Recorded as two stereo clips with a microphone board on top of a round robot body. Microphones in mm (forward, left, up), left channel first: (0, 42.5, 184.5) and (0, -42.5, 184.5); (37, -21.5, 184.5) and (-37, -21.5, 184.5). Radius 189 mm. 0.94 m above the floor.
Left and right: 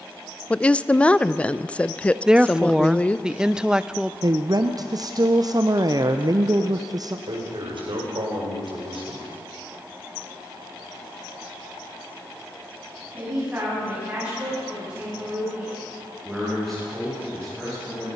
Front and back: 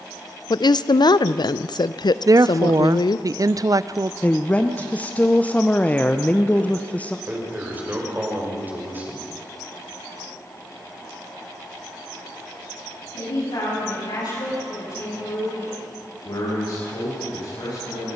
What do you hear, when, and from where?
0.5 s a woman speaking: 15° left, 0.6 m
2.3 s a woman speaking: 170° right, 0.6 m
4.2 s a woman speaking: 65° right, 1.0 m
7.3 s a man speaking: 115° right, 5.5 m
13.1 s a man speaking: 15° right, 8 m
16.2 s a man speaking: straight ahead, 9.5 m